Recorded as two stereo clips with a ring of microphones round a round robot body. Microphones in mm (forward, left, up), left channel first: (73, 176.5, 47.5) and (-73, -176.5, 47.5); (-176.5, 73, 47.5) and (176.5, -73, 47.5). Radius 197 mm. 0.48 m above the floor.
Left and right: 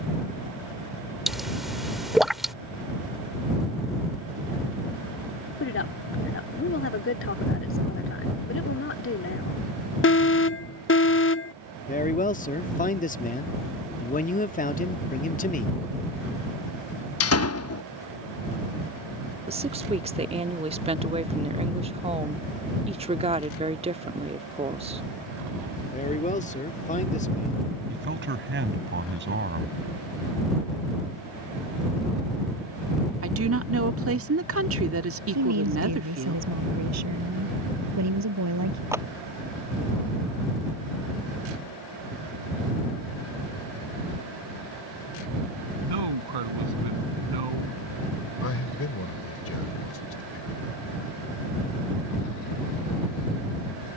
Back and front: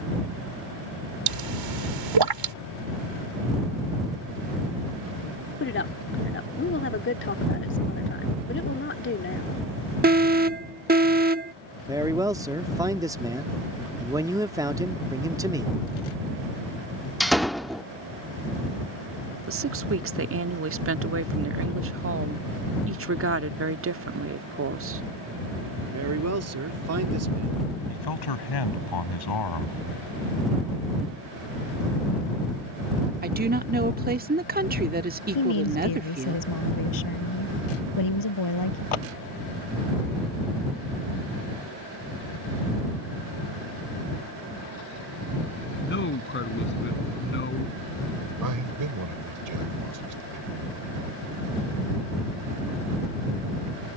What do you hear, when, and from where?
1.3 s a pop: 25° right
5.6 s a woman speaking: 110° left
10.0 s an alarm: 30° left
11.9 s a man speaking: 45° left
17.2 s a door slam: 65° left
19.5 s a woman speaking: 50° right
25.9 s a man speaking: 5° left
27.9 s a man speaking: 175° right
33.2 s a woman speaking: 80° right
35.4 s a woman speaking: 160° right
38.9 s a clap: 165° left
45.8 s a man speaking: 140° right
48.4 s a man speaking: 15° left